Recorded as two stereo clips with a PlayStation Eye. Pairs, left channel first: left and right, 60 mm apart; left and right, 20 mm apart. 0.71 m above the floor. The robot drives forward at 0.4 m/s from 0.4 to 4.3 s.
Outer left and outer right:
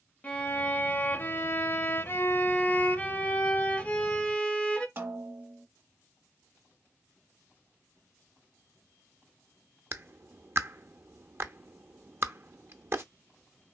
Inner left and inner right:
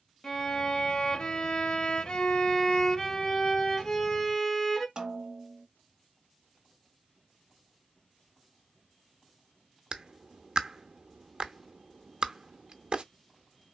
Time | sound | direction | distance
0.2 | a violin | 25° left (ahead or behind) | 0.8 m
5.0 | a snare drum | 40° right (ahead or behind) | 0.9 m
9.9 | a clap | 45° right (ahead or behind) | 0.6 m